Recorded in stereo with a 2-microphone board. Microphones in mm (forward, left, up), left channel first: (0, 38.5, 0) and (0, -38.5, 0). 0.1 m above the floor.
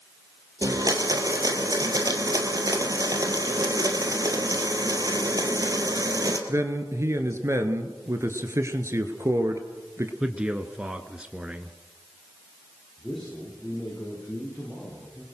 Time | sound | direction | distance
0.6 | a blender | 45° right (ahead or behind) | 2.5 m
6.5 | a man speaking | 35° right (ahead or behind) | 2 m
10.2 | a man speaking | 15° right (ahead or behind) | 1.1 m
13.0 | a man speaking | 15° left (ahead or behind) | 7 m